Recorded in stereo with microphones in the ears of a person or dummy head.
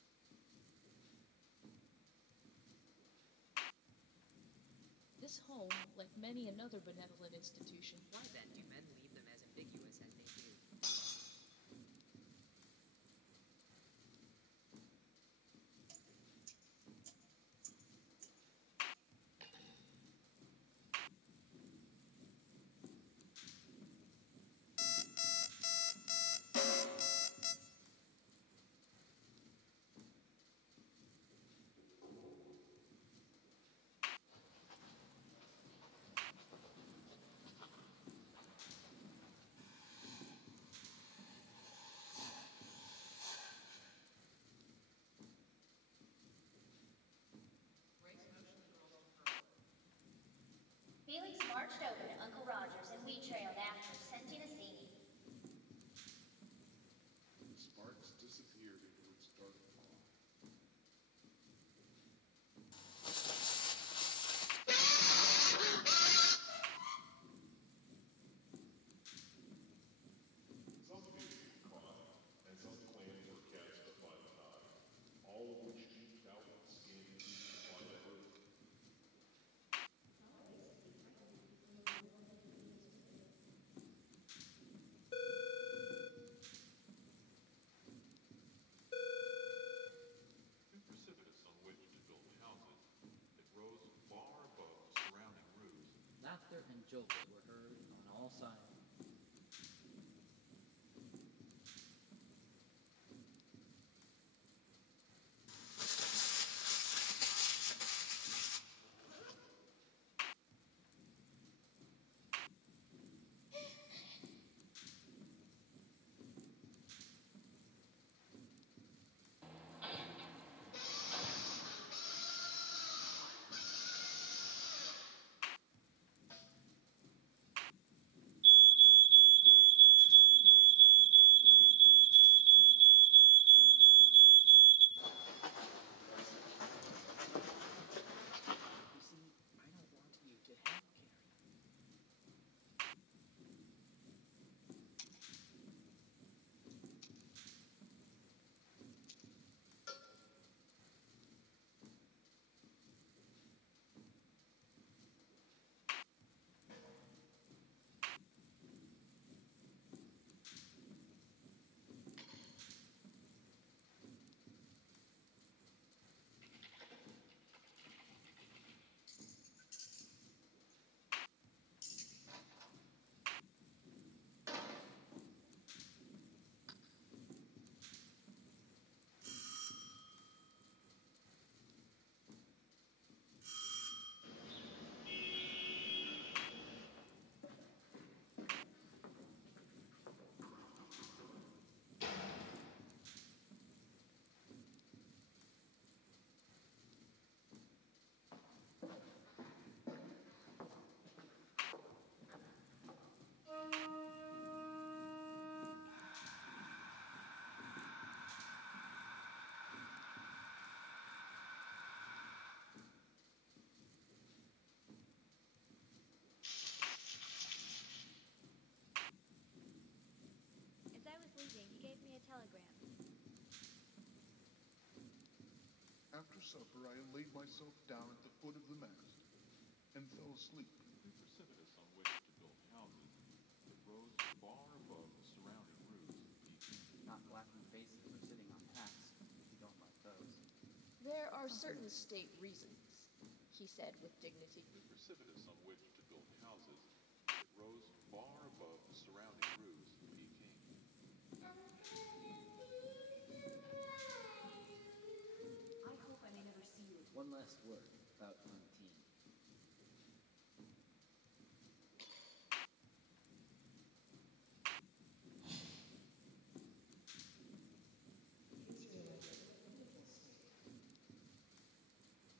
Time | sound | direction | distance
5.2 | a woman speaking | 30° left (ahead or behind) | 1.0 m
8.1 | a man speaking | 75° right (ahead or behind) | 1.2 m
10.8 | breaking glass | 75° left (ahead or behind) | 5 m
15.9 | dripping | 45° right (ahead or behind) | 1.6 m
19.4 | a dropped coin | 40° right (ahead or behind) | 3.5 m
24.8 | an alarm clock | 45° left (ahead or behind) | 0.6 m
26.5 | a snare drum | 80° left | 9 m
31.8 | knocking | 85° left | 6 m
34.3 | running footsteps | 45° left (ahead or behind) | 8 m
39.6 | writing | 15° left (ahead or behind) | 8.5 m
48.0 | a woman speaking | 85° left | 10 m
51.1 | a woman speaking | 10° right (ahead or behind) | 7.5 m
57.5 | a man speaking | 30° right (ahead or behind) | 3 m
62.7 | crumpling | 20° left (ahead or behind) | 0.6 m
64.7 | a scream | 50° left (ahead or behind) | 1.0 m
66.5 | a squeak | 50° left (ahead or behind) | 0.5 m
70.8 | a man speaking | 10° right (ahead or behind) | 7 m
77.2 | a hiss | 60° right (ahead or behind) | 1.6 m
80.1 | a woman speaking | 55° left (ahead or behind) | 10 m
85.1 | a phone ringing | 30° left (ahead or behind) | 0.9 m
90.7 | a man speaking | 40° right (ahead or behind) | 3.5 m
96.2 | a man speaking | 55° right (ahead or behind) | 1.2 m
105.5 | crumpling | 65° left (ahead or behind) | 1.3 m
108.7 | a zipper | 60° left (ahead or behind) | 3 m
113.5 | a gasp | 30° left (ahead or behind) | 2.5 m
119.4 | hammering | 10° right (ahead or behind) | 1.2 m
120.7 | a scream | 90° left | 5 m
126.3 | a snare drum | 15° left (ahead or behind) | 1.8 m
128.4 | a fire alarm | 45° right (ahead or behind) | 2.5 m
135.0 | running footsteps | 40° left (ahead or behind) | 3.5 m
138.9 | a man speaking | 15° left (ahead or behind) | 1.9 m
145.0 | scissors | 90° left | 3 m
149.9 | a cowbell | 85° left | 2 m
156.7 | a snare drum | 65° left (ahead or behind) | 5.5 m
162.2 | a dropped coin | 5° right (ahead or behind) | 6.5 m
166.4 | typing on a keyboard | 15° right (ahead or behind) | 7.5 m
169.1 | keys jangling | 85° left | 7.5 m
172.3 | a door slam | 15° right (ahead or behind) | 1.8 m
179.2 | a bell | 45° right (ahead or behind) | 2.5 m
184.2 | a car horn | 55° left (ahead or behind) | 6.5 m
187.0 | footsteps | 80° left | 7 m
190.4 | knocking | 15° left (ahead or behind) | 9.5 m
192.0 | a door slam | 80° left | 3 m
198.3 | footsteps | 30° left (ahead or behind) | 5.5 m
203.4 | a flute | 5° right (ahead or behind) | 7 m
205.8 | breathing | 5° right (ahead or behind) | 8.5 m
216.4 | crumpling | 75° left (ahead or behind) | 5 m
220.9 | a woman speaking | centre (ahead or behind) | 1.0 m
226.1 | a man speaking | 20° left (ahead or behind) | 1.5 m
231.0 | a man speaking | 25° left (ahead or behind) | 1.3 m
237.0 | a man speaking | 20° left (ahead or behind) | 1.7 m
241.0 | a woman speaking | 20° left (ahead or behind) | 1.0 m
244.7 | a man speaking | 25° right (ahead or behind) | 2 m
251.4 | singing | 45° left (ahead or behind) | 3.5 m
255.8 | a woman speaking | 60° left (ahead or behind) | 3 m
257.1 | a man speaking | 15° right (ahead or behind) | 1.5 m
262.0 | a dropped coin | 40° left (ahead or behind) | 6.5 m
265.4 | a whoosh | 30° right (ahead or behind) | 5 m
268.6 | a woman speaking | 70° left (ahead or behind) | 6.5 m